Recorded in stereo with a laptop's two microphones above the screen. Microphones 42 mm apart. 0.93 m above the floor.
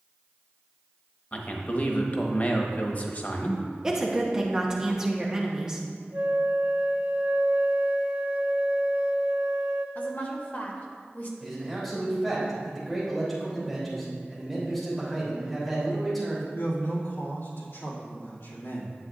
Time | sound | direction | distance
1.3 | a man speaking | 40° left (ahead or behind) | 1.2 m
3.8 | a woman speaking | 15° right (ahead or behind) | 1.0 m
6.1 | a flute | 50° right (ahead or behind) | 0.5 m
9.9 | a woman speaking | 45° left (ahead or behind) | 1.2 m
11.4 | a man speaking | centre (ahead or behind) | 3 m
16.5 | a man speaking | 75° left (ahead or behind) | 2.5 m